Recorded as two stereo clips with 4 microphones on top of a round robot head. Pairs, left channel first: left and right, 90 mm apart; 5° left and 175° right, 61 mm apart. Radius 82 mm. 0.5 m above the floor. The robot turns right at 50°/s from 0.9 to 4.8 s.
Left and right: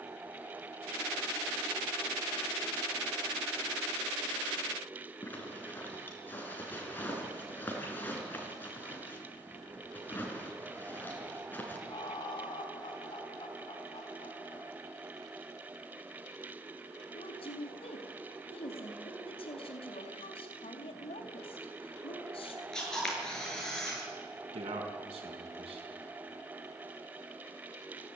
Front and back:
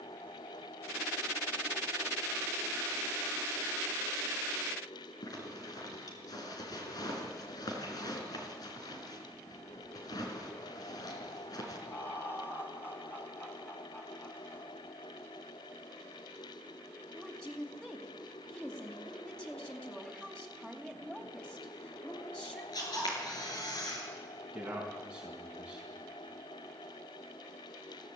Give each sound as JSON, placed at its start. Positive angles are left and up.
{"t": 5.2, "sound": "a zipper", "azimuth_deg": 20, "distance_m": 4.0}
{"t": 11.9, "sound": "laughter", "azimuth_deg": 55, "distance_m": 3.5}
{"t": 17.1, "sound": "a woman speaking", "azimuth_deg": 80, "distance_m": 4.0}
{"t": 22.7, "sound": "a camera shutter", "azimuth_deg": 5, "distance_m": 7.0}
{"t": 24.5, "sound": "a man speaking", "azimuth_deg": -100, "distance_m": 5.0}